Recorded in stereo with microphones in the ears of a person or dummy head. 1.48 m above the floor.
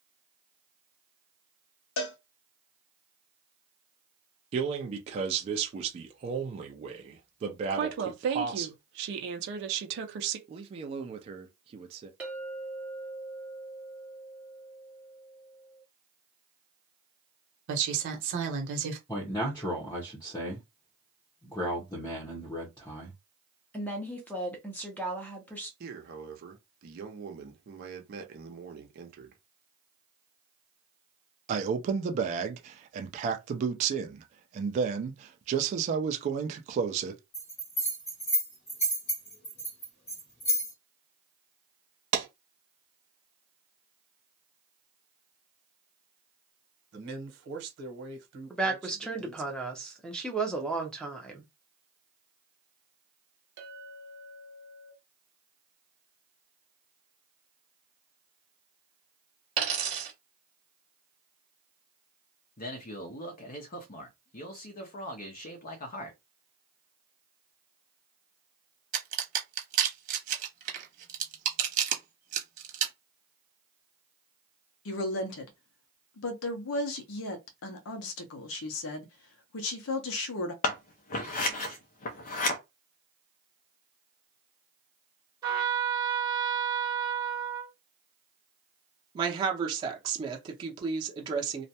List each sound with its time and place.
2.0 s a cowbell: 65° left (ahead or behind), 0.5 m
4.5 s a man speaking: 40° right (ahead or behind), 0.6 m
7.7 s a woman speaking: 70° right (ahead or behind), 0.7 m
10.5 s a man speaking: 35° right (ahead or behind), 0.6 m
12.2 s a clink: 5° right (ahead or behind), 0.8 m
17.7 s a woman speaking: 75° right (ahead or behind), 1.0 m
19.1 s a man speaking: 15° left (ahead or behind), 0.7 m
23.7 s a woman speaking: 5° left (ahead or behind), 0.7 m
25.8 s a man speaking: 60° right (ahead or behind), 0.9 m
31.5 s a man speaking: 45° right (ahead or behind), 0.6 m
37.3 s a bell: 25° left (ahead or behind), 1.4 m
42.1 s a clap: 85° right, 1.1 m
46.9 s a man speaking: 80° right, 1.2 m
48.5 s a woman speaking: centre (ahead or behind), 0.7 m
53.6 s a clink: 70° right (ahead or behind), 1.3 m
59.6 s a dropped coin: 40° right (ahead or behind), 1.2 m
62.6 s a man speaking: 40° left (ahead or behind), 0.6 m
68.9 s a crack: 50° right (ahead or behind), 1.1 m
74.8 s a woman speaking: 70° left (ahead or behind), 0.6 m
80.6 s scissors: 40° left (ahead or behind), 0.5 m
85.4 s a trumpet: 20° right (ahead or behind), 0.9 m
89.2 s a woman speaking: 25° right (ahead or behind), 0.8 m